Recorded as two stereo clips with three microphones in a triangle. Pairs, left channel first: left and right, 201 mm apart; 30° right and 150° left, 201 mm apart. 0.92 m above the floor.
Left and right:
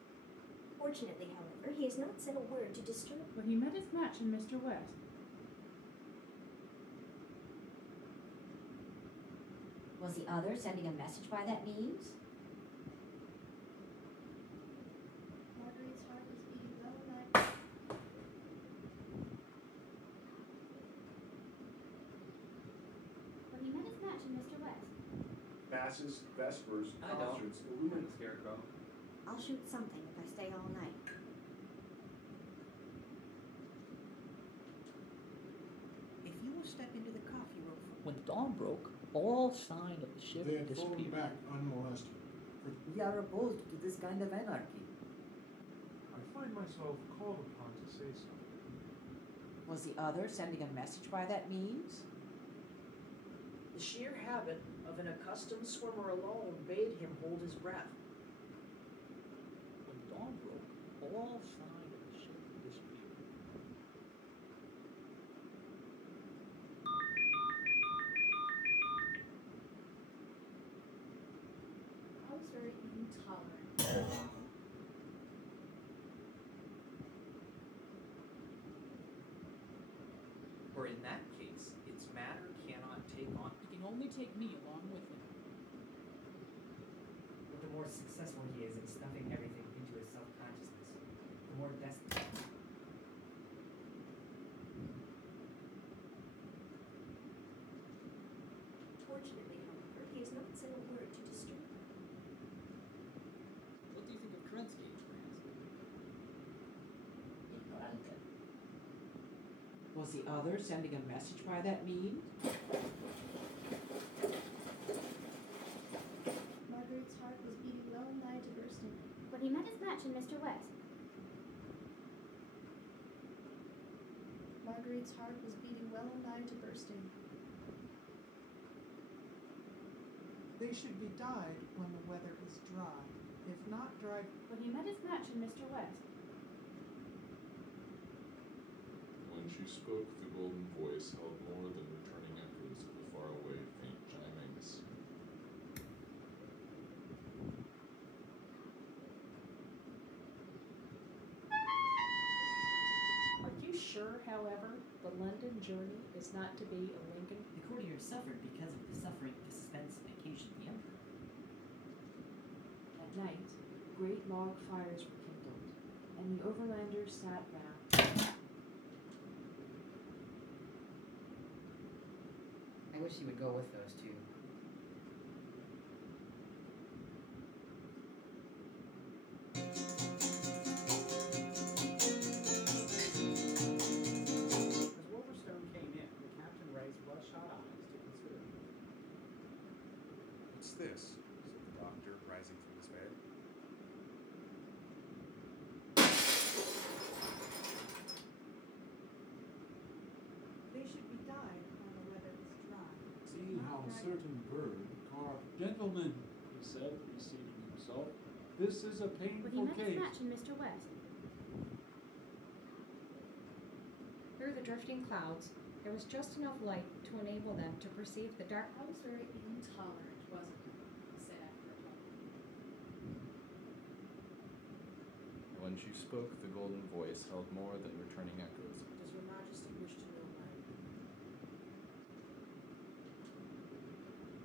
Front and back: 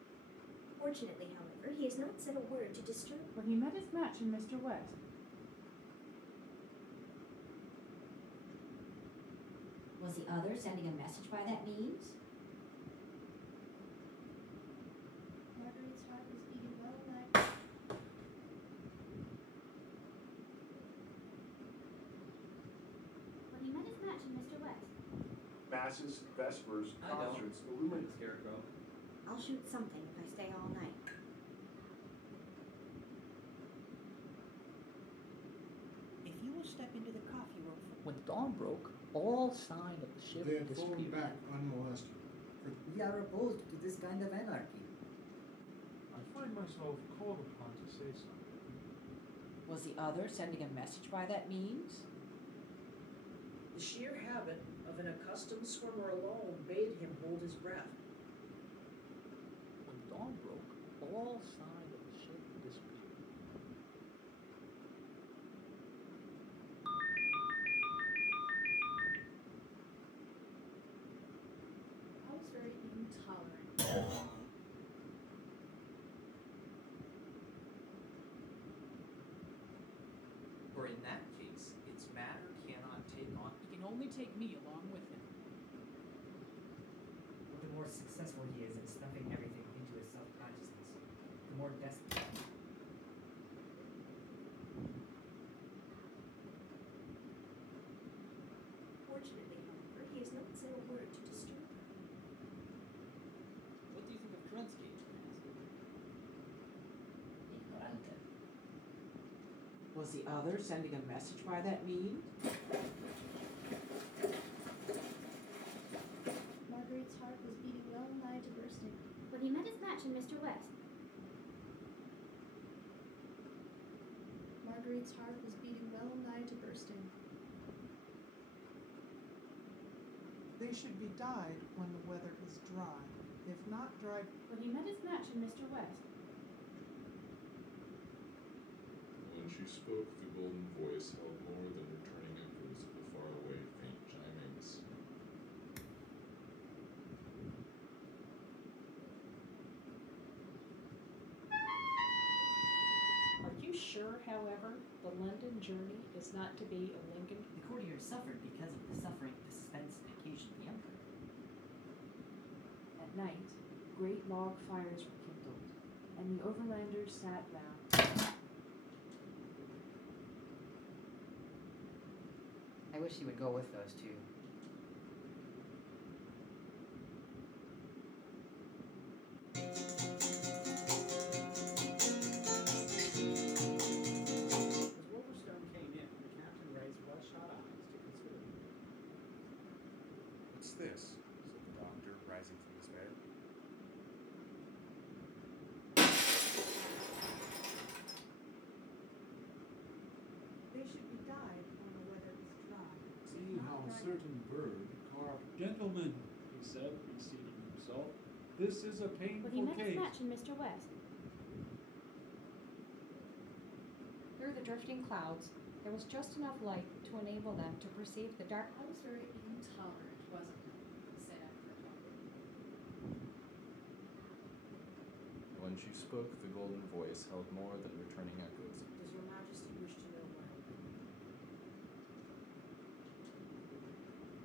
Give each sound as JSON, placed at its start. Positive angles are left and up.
{"t": 0.8, "sound": "a woman speaking", "azimuth_deg": 155, "distance_m": 2.5}
{"t": 3.4, "sound": "a woman speaking", "azimuth_deg": 80, "distance_m": 0.5}
{"t": 10.0, "sound": "a woman speaking", "azimuth_deg": 180, "distance_m": 2.5}
{"t": 15.6, "sound": "a woman speaking", "azimuth_deg": 175, "distance_m": 2.5}
{"t": 17.3, "sound": "a door slam", "azimuth_deg": 170, "distance_m": 0.7}
{"t": 23.5, "sound": "a woman speaking", "azimuth_deg": -40, "distance_m": 1.1}
{"t": 25.7, "sound": "a man speaking", "azimuth_deg": -75, "distance_m": 1.6}
{"t": 27.0, "sound": "a man speaking", "azimuth_deg": 175, "distance_m": 1.3}
{"t": 29.3, "sound": "a woman speaking", "azimuth_deg": 160, "distance_m": 1.2}
{"t": 31.1, "sound": "tapping", "azimuth_deg": -70, "distance_m": 0.9}
{"t": 36.2, "sound": "a man speaking", "azimuth_deg": 105, "distance_m": 0.6}
{"t": 38.0, "sound": "a man speaking", "azimuth_deg": 30, "distance_m": 0.5}
{"t": 40.3, "sound": "a man speaking", "azimuth_deg": 140, "distance_m": 0.8}
{"t": 42.9, "sound": "a man speaking", "azimuth_deg": -10, "distance_m": 1.0}
{"t": 46.1, "sound": "a man speaking", "azimuth_deg": -35, "distance_m": 0.9}
{"t": 49.7, "sound": "a woman speaking", "azimuth_deg": 20, "distance_m": 0.7}
{"t": 53.7, "sound": "a woman speaking", "azimuth_deg": 175, "distance_m": 3.5}
{"t": 59.9, "sound": "a man speaking", "azimuth_deg": -145, "distance_m": 0.6}
{"t": 66.8, "sound": "a ringtone", "azimuth_deg": 65, "distance_m": 0.6}
{"t": 72.2, "sound": "a woman speaking", "azimuth_deg": 165, "distance_m": 1.4}
{"t": 73.8, "sound": "a clunk", "azimuth_deg": 160, "distance_m": 3.5}
{"t": 80.8, "sound": "a man speaking", "azimuth_deg": -10, "distance_m": 1.3}
{"t": 83.6, "sound": "a woman speaking", "azimuth_deg": 55, "distance_m": 0.5}
{"t": 87.5, "sound": "a man speaking", "azimuth_deg": 175, "distance_m": 2.0}
{"t": 92.1, "sound": "a splash", "azimuth_deg": 15, "distance_m": 0.9}
{"t": 99.1, "sound": "a woman speaking", "azimuth_deg": 165, "distance_m": 1.7}
{"t": 103.9, "sound": "a man speaking", "azimuth_deg": 100, "distance_m": 0.7}
{"t": 107.5, "sound": "a man speaking", "azimuth_deg": 160, "distance_m": 1.2}
{"t": 109.9, "sound": "a woman speaking", "azimuth_deg": 85, "distance_m": 0.8}
{"t": 112.4, "sound": "a rattle", "azimuth_deg": 155, "distance_m": 3.5}
{"t": 116.7, "sound": "a woman speaking", "azimuth_deg": -80, "distance_m": 1.0}
{"t": 119.3, "sound": "a woman speaking", "azimuth_deg": 170, "distance_m": 1.3}
{"t": 124.6, "sound": "a woman speaking", "azimuth_deg": 160, "distance_m": 1.0}
{"t": 130.6, "sound": "a woman speaking", "azimuth_deg": -145, "distance_m": 0.8}
{"t": 134.5, "sound": "a woman speaking", "azimuth_deg": 170, "distance_m": 2.5}
{"t": 139.2, "sound": "a man speaking", "azimuth_deg": -25, "distance_m": 1.2}
{"t": 145.8, "sound": "a thud", "azimuth_deg": 60, "distance_m": 0.6}
{"t": 151.5, "sound": "a trumpet", "azimuth_deg": 180, "distance_m": 2.5}
{"t": 153.4, "sound": "a woman speaking", "azimuth_deg": -35, "distance_m": 0.8}
{"t": 157.6, "sound": "a man speaking", "azimuth_deg": 40, "distance_m": 1.1}
{"t": 163.0, "sound": "a woman speaking", "azimuth_deg": -60, "distance_m": 1.0}
{"t": 167.9, "sound": "a splash", "azimuth_deg": 35, "distance_m": 0.7}
{"t": 172.9, "sound": "a man speaking", "azimuth_deg": -120, "distance_m": 1.1}
{"t": 179.5, "sound": "a guitar", "azimuth_deg": 150, "distance_m": 2.5}
{"t": 184.9, "sound": "a man speaking", "azimuth_deg": 155, "distance_m": 3.5}
{"t": 190.5, "sound": "a man speaking", "azimuth_deg": 120, "distance_m": 0.6}
{"t": 196.0, "sound": "breaking glass", "azimuth_deg": -160, "distance_m": 1.4}
{"t": 200.7, "sound": "a woman speaking", "azimuth_deg": 175, "distance_m": 2.5}
{"t": 203.3, "sound": "a man speaking", "azimuth_deg": 150, "distance_m": 2.5}
{"t": 205.6, "sound": "a man speaking", "azimuth_deg": 145, "distance_m": 0.9}
{"t": 209.4, "sound": "a woman speaking", "azimuth_deg": -90, "distance_m": 0.6}
{"t": 214.4, "sound": "a woman speaking", "azimuth_deg": 85, "distance_m": 1.0}
{"t": 218.7, "sound": "a woman speaking", "azimuth_deg": 150, "distance_m": 1.4}
{"t": 225.5, "sound": "a man speaking", "azimuth_deg": 25, "distance_m": 0.5}
{"t": 229.0, "sound": "a woman speaking", "azimuth_deg": -85, "distance_m": 1.3}